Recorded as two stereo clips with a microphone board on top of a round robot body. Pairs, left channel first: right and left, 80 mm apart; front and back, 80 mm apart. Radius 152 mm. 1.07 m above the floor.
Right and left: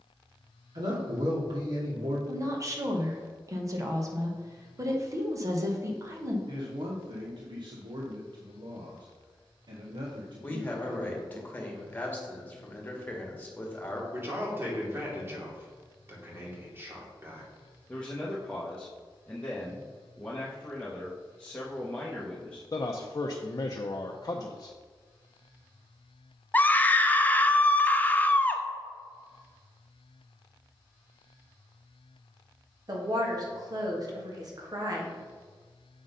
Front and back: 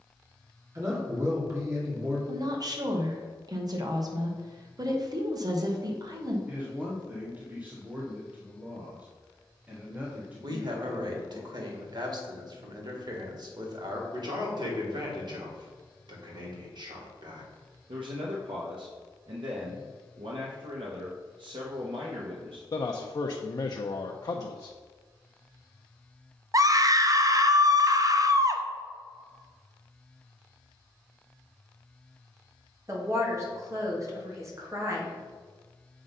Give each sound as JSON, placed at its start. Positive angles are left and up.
{"t": 0.8, "sound": "a man speaking", "azimuth_deg": 125, "distance_m": 2.5}
{"t": 2.3, "sound": "a woman speaking", "azimuth_deg": 140, "distance_m": 1.2}
{"t": 6.5, "sound": "a man speaking", "azimuth_deg": 110, "distance_m": 1.1}
{"t": 10.4, "sound": "a man speaking", "azimuth_deg": -155, "distance_m": 2.0}
{"t": 14.1, "sound": "a man speaking", "azimuth_deg": 150, "distance_m": 2.5}
{"t": 17.9, "sound": "a man speaking", "azimuth_deg": -170, "distance_m": 1.0}
{"t": 22.7, "sound": "a man speaking", "azimuth_deg": -45, "distance_m": 0.5}
{"t": 26.5, "sound": "a scream", "azimuth_deg": -155, "distance_m": 0.8}
{"t": 32.9, "sound": "a woman speaking", "azimuth_deg": 125, "distance_m": 1.9}